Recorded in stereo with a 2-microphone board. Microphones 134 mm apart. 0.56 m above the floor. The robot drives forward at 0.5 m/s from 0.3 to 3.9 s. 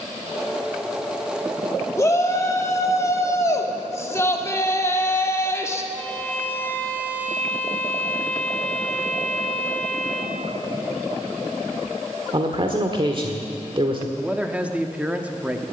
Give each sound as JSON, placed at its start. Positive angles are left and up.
{"t": 2.0, "sound": "a shout", "side_deg": 20, "distance_m": 1.3}
{"t": 5.9, "sound": "a violin", "side_deg": 15, "distance_m": 2.5}
{"t": 12.3, "sound": "a man speaking", "side_deg": -40, "distance_m": 1.3}
{"t": 14.2, "sound": "a man speaking", "side_deg": -10, "distance_m": 0.8}